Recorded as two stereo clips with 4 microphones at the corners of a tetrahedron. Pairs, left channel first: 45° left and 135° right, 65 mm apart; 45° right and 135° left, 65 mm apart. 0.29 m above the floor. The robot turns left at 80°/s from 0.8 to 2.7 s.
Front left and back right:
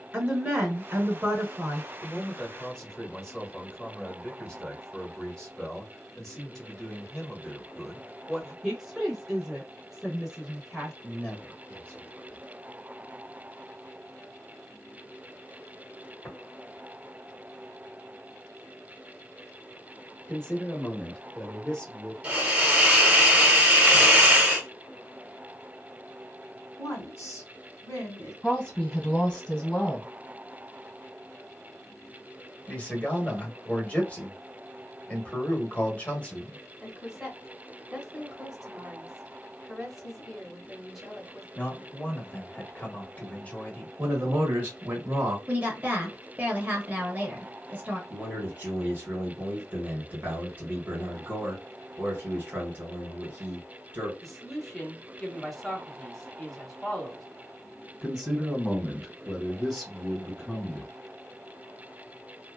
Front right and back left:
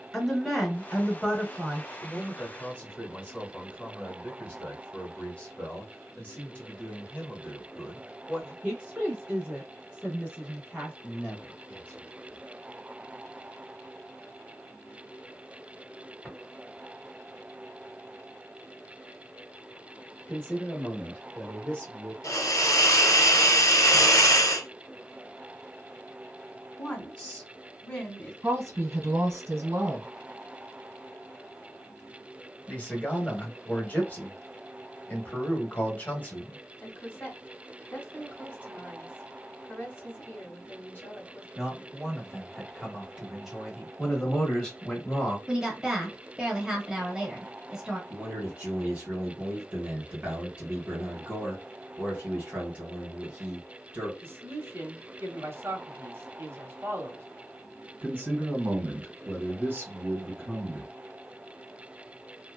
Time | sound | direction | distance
0.1 | a woman speaking | 120° right | 1.0 m
2.0 | a man speaking | 30° left | 1.5 m
8.6 | a woman speaking | 155° left | 0.9 m
11.0 | a man speaking | 10° right | 1.2 m
16.2 | tapping | 55° left | 1.4 m
20.3 | a man speaking | 5° right | 1.0 m
22.2 | a hiss | 65° right | 1.0 m
26.8 | a woman speaking | 20° left | 1.2 m
28.4 | a woman speaking | 120° left | 1.5 m
32.7 | a man speaking | 5° right | 1.0 m
36.8 | a woman speaking | 55° right | 1.4 m
41.5 | a man speaking | 70° left | 1.0 m
44.0 | a man speaking | 120° right | 1.0 m
45.5 | a woman speaking | 160° right | 1.1 m
48.1 | a man speaking | 170° right | 1.9 m
54.2 | a man speaking | 130° left | 1.2 m
58.0 | a man speaking | 130° left | 1.8 m